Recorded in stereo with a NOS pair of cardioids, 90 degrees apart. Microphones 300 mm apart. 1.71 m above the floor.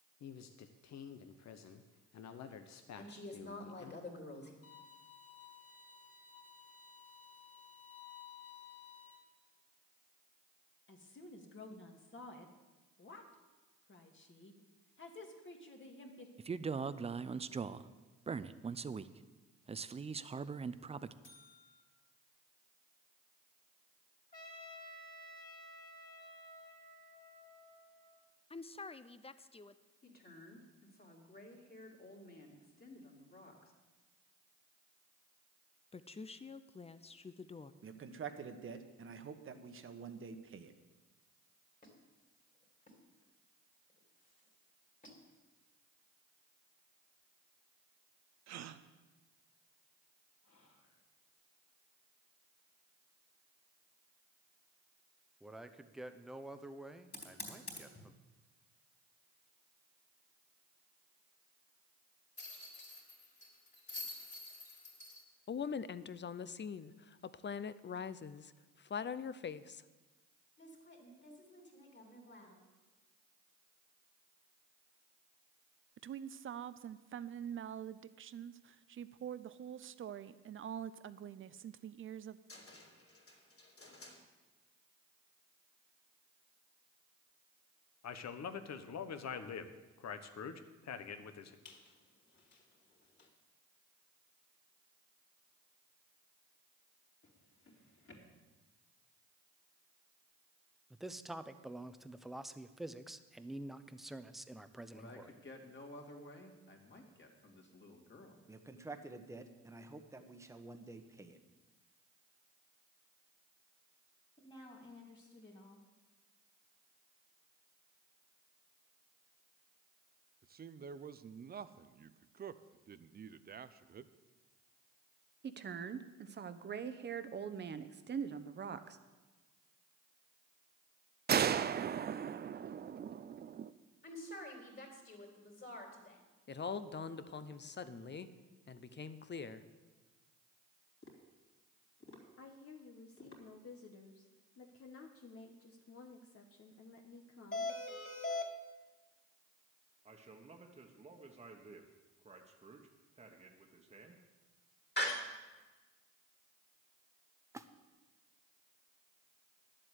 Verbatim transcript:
He was detained in prison, and a letter dispatched to... And she is not like other girls. As soon as Gronan saw it, "What?" cried she. "Has this creature the impet..." If your dog lie on straw, burn it once a week, as fleas harbor and propagate. I'm sorry we vexed you with... He turned and saw a gray-haired old man extended on the rocks. Bertuccio glanced through the door. We have contracted a debt, and I hope that we shall one day pay it. What I could get no other way, I might get from... A woman enters on the scene. A planet rises, flat on her face. Miss Quinton, this is Lieutenant Governor Blount. Between sobs and feminine maledictions, she poured the whole story in all its ugliness into the ears of... I shall love it as long as I live, cried Scrooge, patting it with his... But this topic belongs to the philosophy of physics and need not concern us in our present inquiry. What I could get no other way, I might get from this little girl. We have contracted a debt, and I hope that we shall one day pay it. But now I understood it all. It seemed there was nothing you could cook that didn't need a dash of it. He turned and saw a gray-haired old man extended on the rocks. I'm sorry we vexed you at the bazaar today. It all dawned upon him suddenly and became clear. I hear you receive no visitors, but cannot you make just one exception and let me come? I shall love it as long as I live, cried Scrooge, patting it with his hand.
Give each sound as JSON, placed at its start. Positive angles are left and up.
{"t": 0.2, "sound": "a man speaking", "azimuth_deg": 65, "distance_m": 0.8}
{"t": 3.0, "sound": "a woman speaking", "azimuth_deg": 35, "distance_m": 3.0}
{"t": 4.6, "sound": "a violin", "azimuth_deg": 50, "distance_m": 1.6}
{"t": 10.9, "sound": "a woman speaking", "azimuth_deg": 40, "distance_m": 2.0}
{"t": 16.4, "sound": "a man speaking", "azimuth_deg": -20, "distance_m": 0.6}
{"t": 21.2, "sound": "a buzzer", "azimuth_deg": 35, "distance_m": 3.5}
{"t": 24.3, "sound": "a trumpet", "azimuth_deg": 30, "distance_m": 3.0}
{"t": 28.5, "sound": "a woman speaking", "azimuth_deg": 20, "distance_m": 0.6}
{"t": 30.0, "sound": "a woman speaking", "azimuth_deg": 30, "distance_m": 3.0}
{"t": 35.9, "sound": "a woman speaking", "azimuth_deg": 20, "distance_m": 0.5}
{"t": 37.8, "sound": "a man speaking", "azimuth_deg": -45, "distance_m": 1.3}
{"t": 41.8, "sound": "a squeak", "azimuth_deg": 30, "distance_m": 3.0}
{"t": 48.5, "sound": "a gasp", "azimuth_deg": -60, "distance_m": 0.8}
{"t": 50.4, "sound": "whispering", "azimuth_deg": 45, "distance_m": 2.5}
{"t": 55.4, "sound": "a man speaking", "azimuth_deg": 0, "distance_m": 0.9}
{"t": 57.1, "sound": "typing on a keyboard", "azimuth_deg": 35, "distance_m": 3.5}
{"t": 62.4, "sound": "a rattle", "azimuth_deg": 35, "distance_m": 3.5}
{"t": 65.5, "sound": "a woman speaking", "azimuth_deg": 40, "distance_m": 0.6}
{"t": 70.6, "sound": "a woman speaking", "azimuth_deg": 40, "distance_m": 3.5}
{"t": 76.0, "sound": "a woman speaking", "azimuth_deg": -45, "distance_m": 0.6}
{"t": 82.5, "sound": "a cupboard door", "azimuth_deg": 50, "distance_m": 3.0}
{"t": 88.0, "sound": "a man speaking", "azimuth_deg": 60, "distance_m": 1.1}
{"t": 91.7, "sound": "a squeak", "azimuth_deg": 35, "distance_m": 3.0}
{"t": 97.2, "sound": "a drawer", "azimuth_deg": 45, "distance_m": 3.0}
{"t": 100.9, "sound": "a man speaking", "azimuth_deg": 0, "distance_m": 0.8}
{"t": 104.9, "sound": "a man speaking", "azimuth_deg": 40, "distance_m": 2.5}
{"t": 108.5, "sound": "a man speaking", "azimuth_deg": -10, "distance_m": 1.2}
{"t": 114.4, "sound": "a woman speaking", "azimuth_deg": 20, "distance_m": 2.5}
{"t": 120.4, "sound": "a man speaking", "azimuth_deg": -30, "distance_m": 0.7}
{"t": 125.4, "sound": "a woman speaking", "azimuth_deg": -35, "distance_m": 1.0}
{"t": 131.3, "sound": "a gunshot", "azimuth_deg": -35, "distance_m": 0.5}
{"t": 134.0, "sound": "a woman speaking", "azimuth_deg": 35, "distance_m": 3.5}
{"t": 136.5, "sound": "a man speaking", "azimuth_deg": 35, "distance_m": 0.8}
{"t": 141.0, "sound": "tapping", "azimuth_deg": 45, "distance_m": 3.0}
{"t": 142.4, "sound": "a woman speaking", "azimuth_deg": 50, "distance_m": 1.2}
{"t": 147.5, "sound": "a doorbell", "azimuth_deg": 35, "distance_m": 3.5}
{"t": 150.1, "sound": "a man speaking", "azimuth_deg": -20, "distance_m": 1.4}
{"t": 155.0, "sound": "a door slam", "azimuth_deg": 35, "distance_m": 3.0}
{"t": 157.5, "sound": "a splash", "azimuth_deg": -10, "distance_m": 0.7}